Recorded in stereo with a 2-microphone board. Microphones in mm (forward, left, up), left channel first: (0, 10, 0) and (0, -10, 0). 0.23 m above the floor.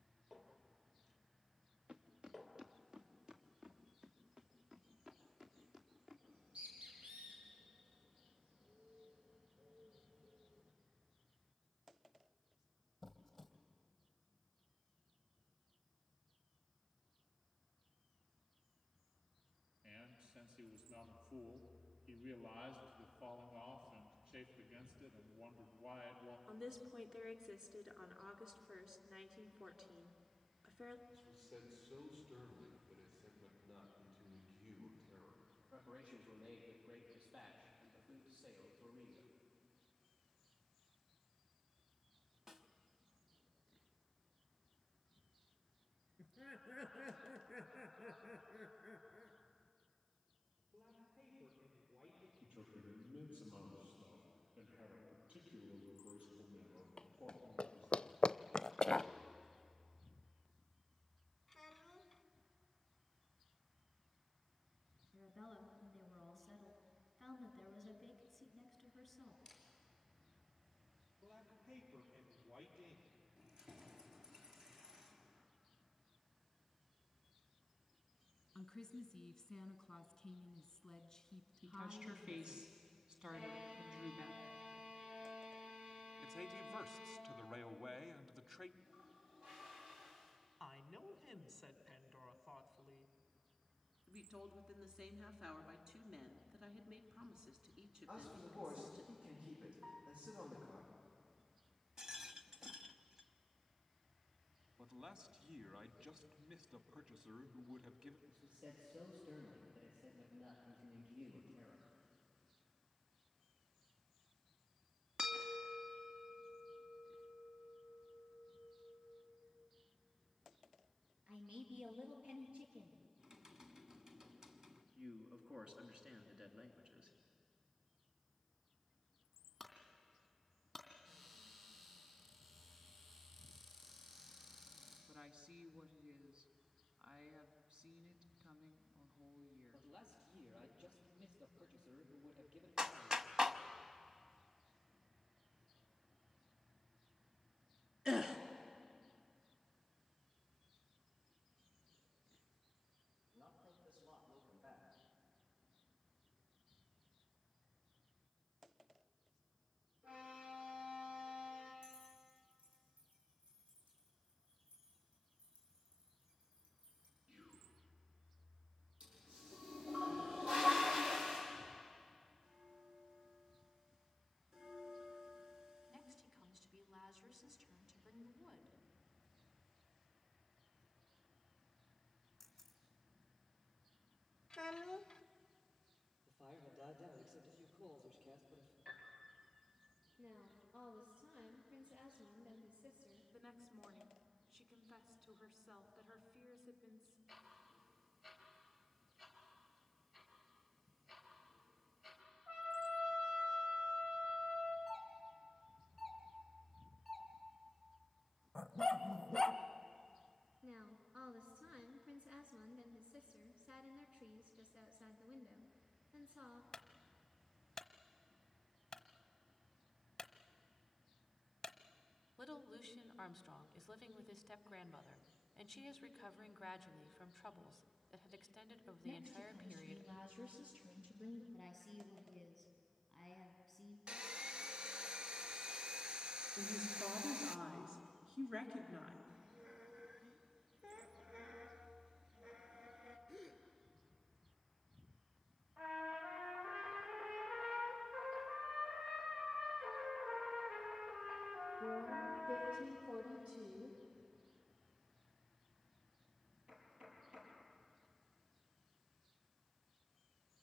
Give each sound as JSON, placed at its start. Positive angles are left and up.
{"t": 0.3, "sound": "a clink", "side_deg": -10, "distance_m": 3.0}
{"t": 1.9, "sound": "footsteps", "side_deg": -45, "distance_m": 1.7}
{"t": 6.2, "sound": "a bird", "side_deg": -75, "distance_m": 5.0}
{"t": 13.0, "sound": "a squeak", "side_deg": 0, "distance_m": 2.5}
{"t": 19.8, "sound": "a man speaking", "side_deg": -45, "distance_m": 4.0}
{"t": 26.5, "sound": "a woman speaking", "side_deg": -25, "distance_m": 2.5}
{"t": 31.1, "sound": "a man speaking", "side_deg": -30, "distance_m": 8.0}
{"t": 35.6, "sound": "a man speaking", "side_deg": -60, "distance_m": 8.0}
{"t": 42.5, "sound": "a snare drum", "side_deg": -30, "distance_m": 1.3}
{"t": 46.2, "sound": "laughter", "side_deg": 10, "distance_m": 3.5}
{"t": 50.7, "sound": "a man speaking", "side_deg": -30, "distance_m": 5.5}
{"t": 52.4, "sound": "a man speaking", "side_deg": -70, "distance_m": 7.5}
{"t": 57.0, "sound": "running footsteps", "side_deg": 35, "distance_m": 1.0}
{"t": 61.5, "sound": "a child speaking", "side_deg": 5, "distance_m": 1.4}
{"t": 65.1, "sound": "a woman speaking", "side_deg": 0, "distance_m": 4.0}
{"t": 69.5, "sound": "a camera shutter", "side_deg": -30, "distance_m": 4.5}
{"t": 71.2, "sound": "a man speaking", "side_deg": -40, "distance_m": 5.5}
{"t": 73.4, "sound": "keys jangling", "side_deg": -30, "distance_m": 3.0}
{"t": 78.5, "sound": "a woman speaking", "side_deg": 15, "distance_m": 1.5}
{"t": 81.6, "sound": "a woman speaking", "side_deg": -45, "distance_m": 2.0}
{"t": 83.3, "sound": "a violin", "side_deg": -75, "distance_m": 3.0}
{"t": 86.2, "sound": "a man speaking", "side_deg": -15, "distance_m": 1.1}
{"t": 88.8, "sound": "a toilet flushing", "side_deg": -60, "distance_m": 9.0}
{"t": 90.6, "sound": "a woman speaking", "side_deg": -5, "distance_m": 1.6}
{"t": 94.1, "sound": "a woman speaking", "side_deg": -40, "distance_m": 2.5}
{"t": 98.1, "sound": "a man speaking", "side_deg": -65, "distance_m": 9.5}
{"t": 99.8, "sound": "a piano", "side_deg": -75, "distance_m": 10.0}
{"t": 102.0, "sound": "a rattle", "side_deg": -30, "distance_m": 0.9}
{"t": 104.8, "sound": "a man speaking", "side_deg": -40, "distance_m": 1.4}
{"t": 108.3, "sound": "a man speaking", "side_deg": -70, "distance_m": 6.0}
{"t": 115.2, "sound": "a bell", "side_deg": -40, "distance_m": 2.5}
{"t": 121.3, "sound": "a man speaking", "side_deg": -70, "distance_m": 4.0}
{"t": 123.2, "sound": "typing on a keyboard", "side_deg": -35, "distance_m": 1.6}
{"t": 125.0, "sound": "a man speaking", "side_deg": -55, "distance_m": 3.0}
{"t": 129.6, "sound": "a clunk", "side_deg": 0, "distance_m": 3.0}
{"t": 131.1, "sound": "a cupboard door", "side_deg": -30, "distance_m": 7.5}
{"t": 135.1, "sound": "a woman speaking", "side_deg": -50, "distance_m": 1.6}
{"t": 139.7, "sound": "a man speaking", "side_deg": -50, "distance_m": 5.0}
{"t": 142.8, "sound": "a clap", "side_deg": -40, "distance_m": 1.0}
{"t": 148.1, "sound": "a gasp", "side_deg": -35, "distance_m": 1.7}
{"t": 153.3, "sound": "a man speaking", "side_deg": -85, "distance_m": 9.5}
{"t": 160.0, "sound": "a violin", "side_deg": -85, "distance_m": 5.5}
{"t": 161.8, "sound": "keys jangling", "side_deg": -70, "distance_m": 8.0}
{"t": 167.3, "sound": "whispering", "side_deg": -55, "distance_m": 2.5}
{"t": 169.0, "sound": "a toilet flushing", "side_deg": -55, "distance_m": 8.0}
{"t": 172.4, "sound": "a bell", "side_deg": -50, "distance_m": 3.5}
{"t": 174.5, "sound": "a bell", "side_deg": -45, "distance_m": 1.9}
{"t": 175.9, "sound": "a woman speaking", "side_deg": -10, "distance_m": 2.0}
{"t": 182.4, "sound": "a camera shutter", "side_deg": 5, "distance_m": 2.5}
{"t": 184.5, "sound": "a child speaking", "side_deg": 20, "distance_m": 0.6}
{"t": 186.3, "sound": "a man speaking", "side_deg": -25, "distance_m": 5.5}
{"t": 188.8, "sound": "a piano", "side_deg": -40, "distance_m": 6.0}
{"t": 190.2, "sound": "a woman speaking", "side_deg": -75, "distance_m": 5.0}
{"t": 193.3, "sound": "a woman speaking", "side_deg": -20, "distance_m": 2.5}
{"t": 197.3, "sound": "ticking", "side_deg": -5, "distance_m": 4.5}
{"t": 202.5, "sound": "a trumpet", "side_deg": -65, "distance_m": 5.5}
{"t": 204.9, "sound": "a doorbell", "side_deg": 0, "distance_m": 5.0}
{"t": 208.6, "sound": "a dog barking", "side_deg": 20, "distance_m": 0.9}
{"t": 210.6, "sound": "a woman speaking", "side_deg": -65, "distance_m": 3.0}
{"t": 216.7, "sound": "a clunk", "side_deg": 25, "distance_m": 0.8}
{"t": 222.4, "sound": "a woman speaking", "side_deg": 0, "distance_m": 1.0}
{"t": 229.0, "sound": "a woman speaking", "side_deg": -70, "distance_m": 5.0}
{"t": 231.5, "sound": "a woman speaking", "side_deg": -5, "distance_m": 4.5}
{"t": 234.1, "sound": "sawing", "side_deg": -50, "distance_m": 0.7}
{"t": 236.6, "sound": "a woman speaking", "side_deg": -35, "distance_m": 3.5}
{"t": 239.3, "sound": "a squeak", "side_deg": -40, "distance_m": 1.8}
{"t": 243.3, "sound": "a gasp", "side_deg": -15, "distance_m": 3.0}
{"t": 245.8, "sound": "a trumpet", "side_deg": -90, "distance_m": 6.5}
{"t": 251.8, "sound": "a woman speaking", "side_deg": -65, "distance_m": 8.0}
{"t": 256.7, "sound": "knocking", "side_deg": -70, "distance_m": 6.0}